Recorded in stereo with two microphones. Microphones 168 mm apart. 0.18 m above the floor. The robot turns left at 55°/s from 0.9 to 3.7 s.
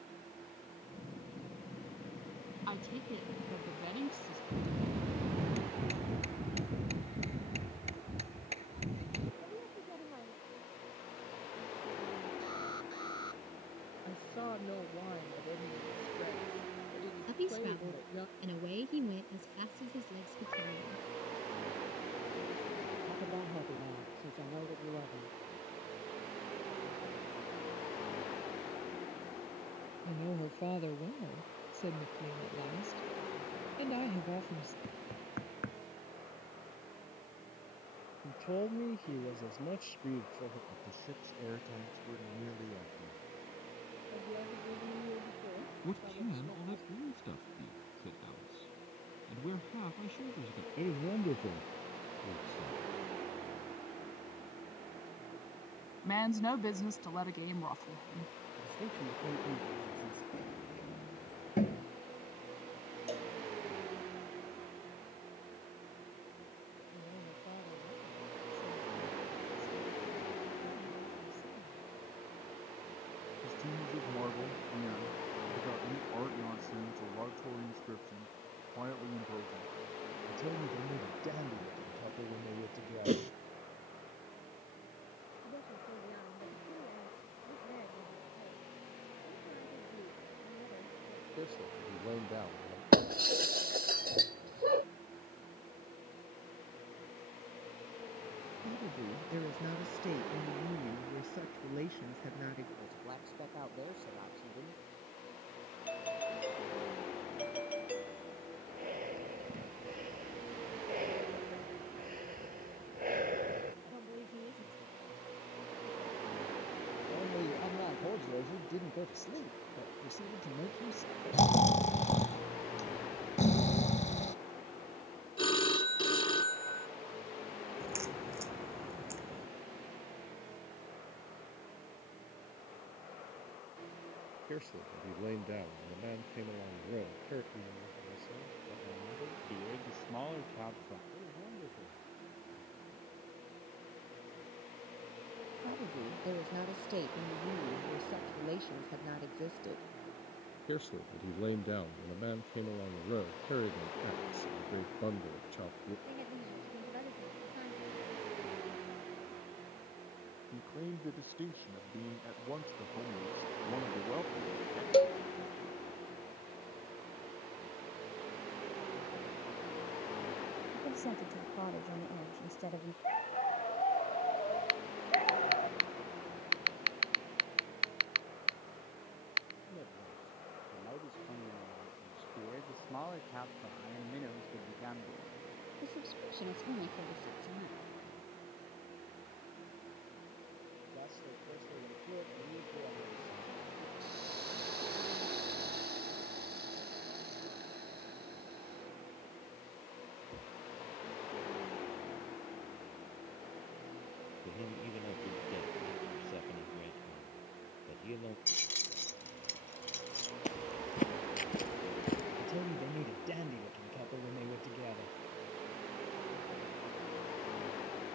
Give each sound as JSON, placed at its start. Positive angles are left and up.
{"t": 2.7, "sound": "a woman speaking", "side_deg": -30}
{"t": 4.5, "sound": "a bell", "side_deg": -40}
{"t": 9.4, "sound": "a woman speaking", "side_deg": -10}
{"t": 12.4, "sound": "an alarm", "side_deg": 25}
{"t": 14.1, "sound": "a woman speaking", "side_deg": 30}
{"t": 17.3, "sound": "a woman speaking", "side_deg": -55}
{"t": 20.4, "sound": "a cat meowing", "side_deg": 15}
{"t": 23.1, "sound": "a man speaking", "side_deg": -35}
{"t": 30.1, "sound": "a woman speaking", "side_deg": 35}
{"t": 34.8, "sound": "knocking", "side_deg": 85}
{"t": 38.2, "sound": "a man speaking", "side_deg": 60}
{"t": 40.7, "sound": "a man speaking", "side_deg": -15}
{"t": 44.1, "sound": "a woman speaking", "side_deg": -75}
{"t": 45.8, "sound": "a man speaking", "side_deg": 40}
{"t": 50.8, "sound": "a man speaking", "side_deg": 50}
{"t": 56.0, "sound": "a woman speaking", "side_deg": 20}
{"t": 58.6, "sound": "a man speaking", "side_deg": -10}
{"t": 60.3, "sound": "a sliding door", "side_deg": 55}
{"t": 63.1, "sound": "a cowbell", "side_deg": -40}
{"t": 66.9, "sound": "a woman speaking", "side_deg": 70}
{"t": 73.4, "sound": "a man speaking", "side_deg": -15}
{"t": 80.2, "sound": "a man speaking", "side_deg": -50}
{"t": 83.0, "sound": "a whoosh", "side_deg": -50}
{"t": 85.4, "sound": "a woman speaking", "side_deg": 85}
{"t": 91.4, "sound": "a man speaking", "side_deg": -30}
{"t": 92.9, "sound": "breaking glass", "side_deg": -65}
{"t": 98.6, "sound": "a woman speaking", "side_deg": -60}
{"t": 102.8, "sound": "a man speaking", "side_deg": -35}
{"t": 105.9, "sound": "a doorbell", "side_deg": -10}
{"t": 108.7, "sound": "breathing", "side_deg": -55}
{"t": 113.8, "sound": "a woman speaking", "side_deg": -40}
{"t": 117.1, "sound": "a man speaking", "side_deg": 40}
{"t": 121.3, "sound": "snoring", "side_deg": 45}
{"t": 125.4, "sound": "a phone ringing", "side_deg": 30}
{"t": 127.8, "sound": "a crack", "side_deg": -15}
{"t": 134.5, "sound": "a man speaking", "side_deg": -65}
{"t": 137.5, "sound": "a man speaking", "side_deg": 0}
{"t": 139.5, "sound": "a man speaking", "side_deg": 5}
{"t": 141.1, "sound": "a man speaking", "side_deg": -15}
{"t": 145.6, "sound": "a woman speaking", "side_deg": -65}
{"t": 150.7, "sound": "a man speaking", "side_deg": 40}
{"t": 156.1, "sound": "a woman speaking", "side_deg": -65}
{"t": 160.5, "sound": "a man speaking", "side_deg": -10}
{"t": 164.9, "sound": "a cowbell", "side_deg": 35}
{"t": 170.7, "sound": "a woman speaking", "side_deg": 40}
{"t": 173.0, "sound": "a dog barking", "side_deg": 45}
{"t": 174.7, "sound": "typing on a keyboard", "side_deg": -40}
{"t": 179.6, "sound": "a man speaking", "side_deg": 35}
{"t": 182.4, "sound": "a man speaking", "side_deg": 10}
{"t": 185.8, "sound": "a woman speaking", "side_deg": -65}
{"t": 190.9, "sound": "a man speaking", "side_deg": -55}
{"t": 194.0, "sound": "a hiss", "side_deg": -80}
{"t": 200.3, "sound": "a thud", "side_deg": -45}
{"t": 204.4, "sound": "a man speaking", "side_deg": 50}
{"t": 208.5, "sound": "keys jangling", "side_deg": 15}
{"t": 210.4, "sound": "footsteps", "side_deg": 45}
{"t": 212.4, "sound": "a man speaking", "side_deg": -50}